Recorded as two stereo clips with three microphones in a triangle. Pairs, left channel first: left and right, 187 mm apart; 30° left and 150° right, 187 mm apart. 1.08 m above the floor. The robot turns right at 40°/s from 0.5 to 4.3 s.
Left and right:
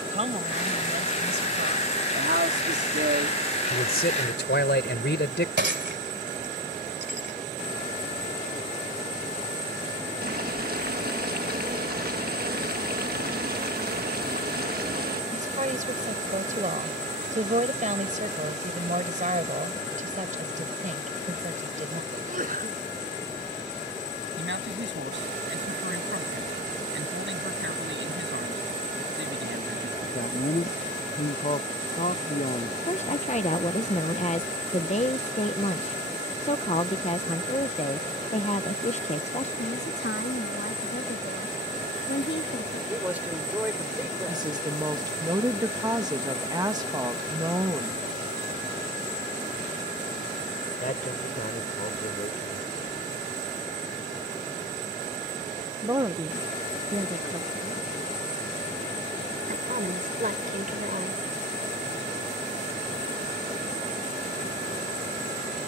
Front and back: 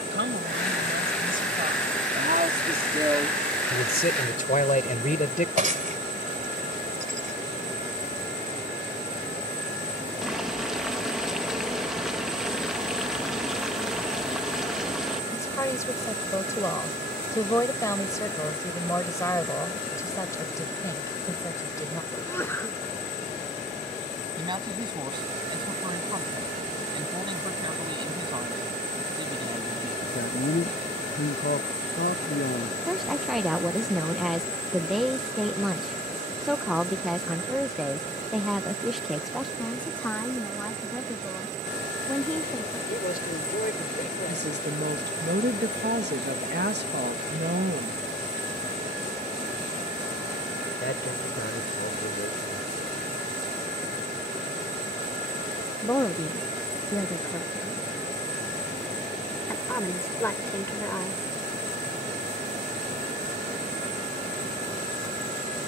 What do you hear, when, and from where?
0.1 s a woman speaking: 145° right; by 1.9 s 90° right
2.1 s a woman speaking: 115° right; by 3.4 s 70° right
3.7 s a man speaking: 50° left; by 5.5 s 75° left
5.6 s breaking glass: 105° right
10.2 s boiling: 65° right
15.3 s a woman speaking: 45° right
22.1 s a sneeze: 50° right
24.4 s a man speaking: 85° right
30.0 s a man speaking: 45° left
32.9 s a woman speaking: 120° left
39.6 s a woman speaking: 110° left
42.9 s a man speaking: 10° right
44.3 s a woman speaking: 160° right
50.8 s a man speaking: 50° left
55.8 s a woman speaking: 40° right
59.5 s a woman speaking: 45° right